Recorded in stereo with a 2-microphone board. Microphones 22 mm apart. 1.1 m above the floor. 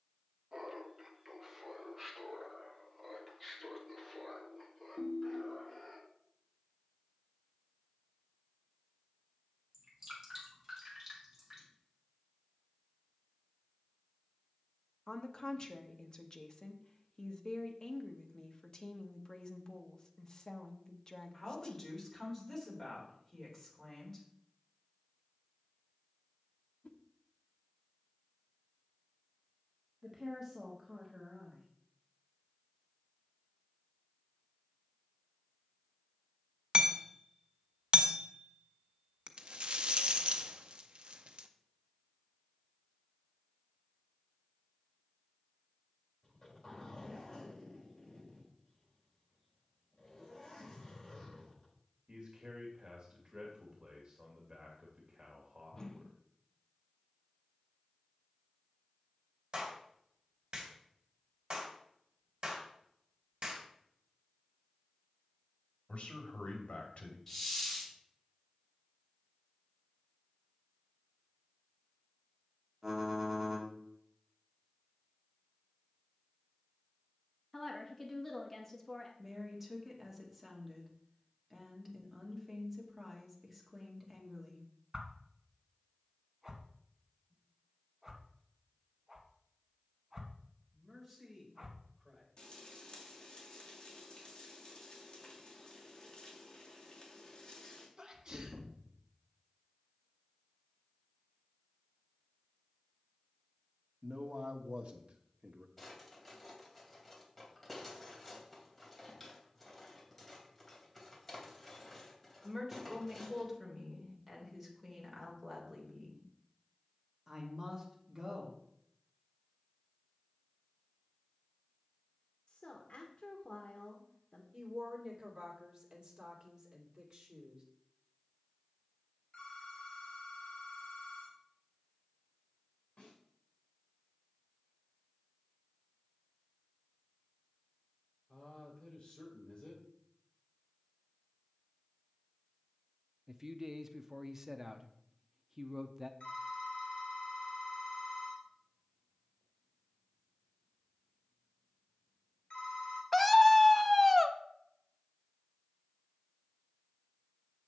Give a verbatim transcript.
On the contrary, answered Jason, he is very angry with me for taming the brazen bulls and selling the dragon's How the teeth. deuce comes this about? He exclaimed. The parasol caught her eye. He is carried past a dreadful place on the back of the cow Hawthorne. Mercer hurried back to However, he could do little against his poor. Mary took it as it sounded, and in unfeigned surprise exclaimed angrily, "Mercy!" cried. No, I wasn't. A merchant will make gold for me, and his queen I'll gladly be. I must go. So after a while, the he wore knickerbockers and stockings and thick shoes. Ah, that is certain, is it? A few days before he set out, he wrote that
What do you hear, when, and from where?
0.5 s laughter: 20° right (ahead or behind), 2 m; by 6.0 s 20° left (ahead or behind), 5 m
5.0 s a ringtone: 30° left (ahead or behind), 1.5 m
9.7 s dripping: 10° right (ahead or behind), 4 m
15.1 s a woman speaking: 40° left (ahead or behind), 1.4 m
21.3 s a woman speaking: 15° left (ahead or behind), 3.5 m
26.8 s a whoosh: 65° left (ahead or behind), 0.9 m
30.0 s a woman speaking: 15° right (ahead or behind), 1.4 m
36.7 s hammering: 55° right (ahead or behind), 1.4 m
39.4 s a rattle: 55° right (ahead or behind), 0.7 m
46.2 s a zipper: 30° left (ahead or behind), 6 m
52.1 s a man speaking: 45° right (ahead or behind), 2.5 m
55.7 s a whoosh: 30° left (ahead or behind), 1.6 m
59.5 s a clap: 35° right (ahead or behind), 3 m
65.9 s a man speaking: 70° left (ahead or behind), 3 m
67.3 s a hiss: 20° left (ahead or behind), 2.5 m
72.8 s typing on a keyboard: 5° right (ahead or behind), 2 m
77.5 s a woman speaking: 15° left (ahead or behind), 2 m
79.2 s a woman speaking: centre (ahead or behind), 2 m
84.9 s a whoosh: 10° right (ahead or behind), 1.9 m
90.7 s a man speaking: centre (ahead or behind), 4 m
92.4 s frying: 40° left (ahead or behind), 2.5 m
98.0 s a sneeze: 30° right (ahead or behind), 2 m
104.0 s a man speaking: 85° right, 1.0 m
105.8 s a drawer: 15° left (ahead or behind), 2.5 m
112.4 s a woman speaking: 5° right (ahead or behind), 3 m
117.3 s a man speaking: 5° right (ahead or behind), 1.8 m
122.5 s a woman speaking: 60° left (ahead or behind), 1.4 m
124.5 s a woman speaking: 35° right (ahead or behind), 2.5 m
129.3 s a phone ringing: 70° left (ahead or behind), 4.5 m
133.0 s a snare drum: 60° left (ahead or behind), 5 m
138.3 s a man speaking: 50° left (ahead or behind), 5.5 m
143.3 s a man speaking: 20° right (ahead or behind), 0.6 m
146.2 s a phone ringing: 65° left (ahead or behind), 3 m
153.1 s a scream: 15° left (ahead or behind), 0.9 m